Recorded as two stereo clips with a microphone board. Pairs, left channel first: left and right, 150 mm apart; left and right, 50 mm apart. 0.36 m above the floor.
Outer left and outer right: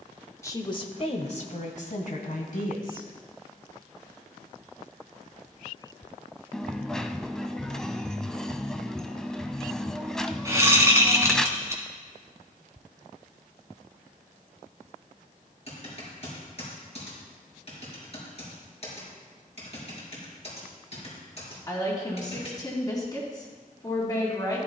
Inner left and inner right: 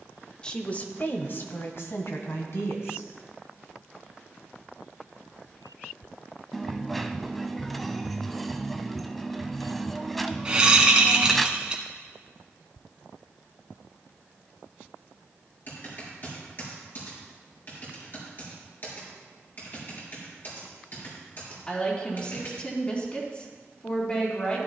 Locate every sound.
0.4 s a woman speaking: 20° left (ahead or behind), 1.0 m; by 3.1 s 70° left (ahead or behind), 3 m
6.5 s a dropped coin: 5° left (ahead or behind), 0.5 m
10.4 s a whoosh: 20° right (ahead or behind), 2.5 m
15.7 s typing on a keyboard: 45° left (ahead or behind), 5 m
21.7 s a woman speaking: 25° left (ahead or behind), 4 m